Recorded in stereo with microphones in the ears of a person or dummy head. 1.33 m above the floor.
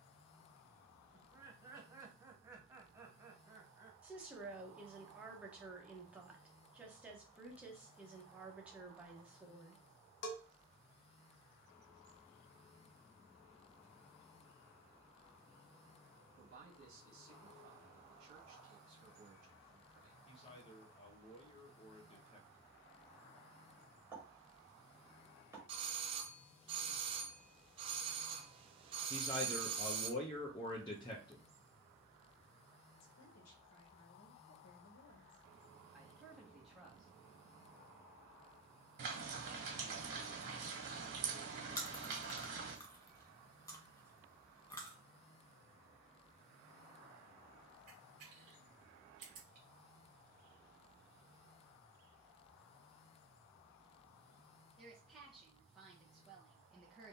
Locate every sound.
1.1 s laughter: 15° right (ahead or behind), 1.2 m
4.0 s a woman speaking: 10° right (ahead or behind), 0.9 m
10.2 s a bell: 55° left (ahead or behind), 0.6 m
16.4 s a man speaking: 75° right (ahead or behind), 1.7 m
20.2 s a man speaking: 30° left (ahead or behind), 0.8 m
24.1 s a pop: 10° right (ahead or behind), 1.3 m
25.7 s a doorbell: 30° right (ahead or behind), 0.6 m
29.1 s a man speaking: 25° left (ahead or behind), 0.6 m
33.0 s a woman speaking: 80° left, 1.3 m
35.9 s a man speaking: centre (ahead or behind), 1.5 m
39.0 s frying: 60° right (ahead or behind), 1.8 m
41.8 s chewing: 20° left (ahead or behind), 0.7 m
47.9 s a camera shutter: 30° right (ahead or behind), 1.1 m
54.8 s a woman speaking: 5° right (ahead or behind), 0.8 m